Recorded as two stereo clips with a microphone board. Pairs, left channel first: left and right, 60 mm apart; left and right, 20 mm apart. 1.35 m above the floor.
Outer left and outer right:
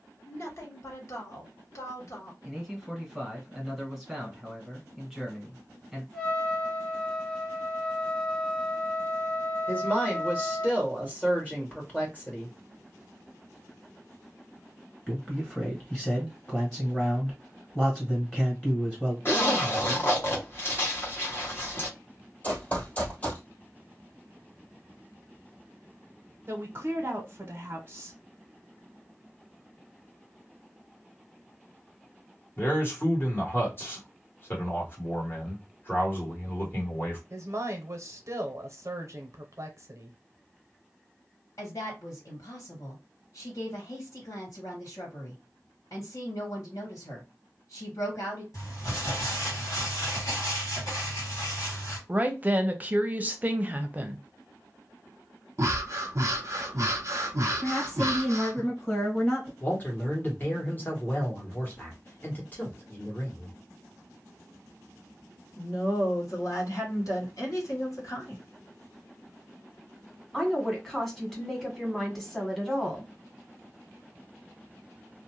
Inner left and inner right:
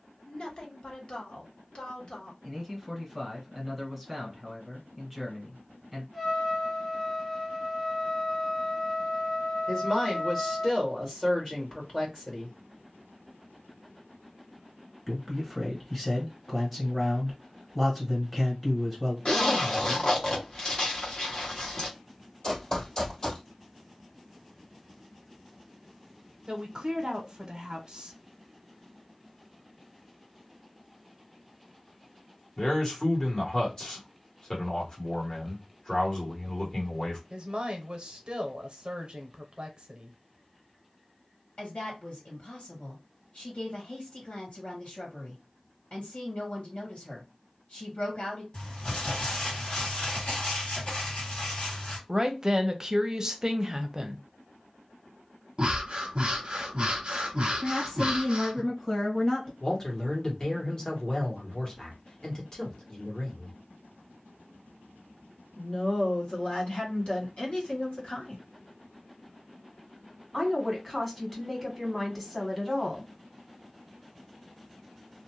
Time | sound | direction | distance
0.2 | a woman speaking | 50° left (ahead or behind) | 1.1 m
2.4 | a man speaking | 5° left (ahead or behind) | 1.4 m
6.1 | a trumpet | 15° left (ahead or behind) | 1.2 m
9.7 | a woman speaking | 20° left (ahead or behind) | 1.3 m
15.1 | a man speaking | 15° left (ahead or behind) | 1.4 m
19.2 | a zipper | 40° left (ahead or behind) | 1.0 m
22.4 | running footsteps | 25° left (ahead or behind) | 1.6 m
26.5 | a woman speaking | 40° right (ahead or behind) | 0.8 m
32.6 | a man speaking | 40° left (ahead or behind) | 1.3 m
37.3 | a woman speaking | 50° right (ahead or behind) | 0.8 m
41.6 | a woman speaking | 65° left (ahead or behind) | 1.6 m
48.5 | crumpling | 65° left (ahead or behind) | 1.7 m
52.1 | a woman speaking | 30° right (ahead or behind) | 0.6 m
55.6 | breathing | 55° right (ahead or behind) | 0.7 m
57.6 | a woman speaking | 10° left (ahead or behind) | 1.4 m
59.6 | a man speaking | 30° left (ahead or behind) | 1.1 m
65.6 | a woman speaking | 70° left (ahead or behind) | 1.5 m
70.3 | a woman speaking | 5° left (ahead or behind) | 1.3 m